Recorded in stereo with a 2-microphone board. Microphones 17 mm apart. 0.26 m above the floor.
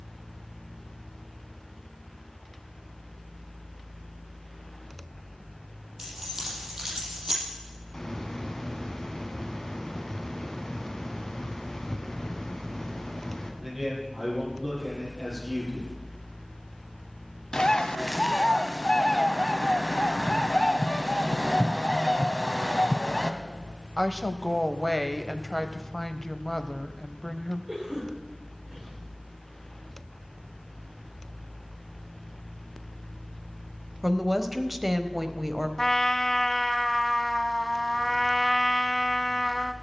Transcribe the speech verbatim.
And yet I won't look at it as you do. I shall go away and try to find your mother and bring her. From the Western standpoint, we are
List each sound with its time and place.
6.0 s keys jangling: 35° right (ahead or behind), 6 m
7.9 s a hiss: 40° left (ahead or behind), 2.5 m
13.6 s a man speaking: 10° right (ahead or behind), 7 m
17.5 s a bird: 40° left (ahead or behind), 1.2 m
24.0 s a woman speaking: 20° left (ahead or behind), 0.9 m
27.7 s a cough: 35° right (ahead or behind), 9.5 m
34.0 s a woman speaking: 15° right (ahead or behind), 1.1 m
35.8 s a trumpet: 20° left (ahead or behind), 0.8 m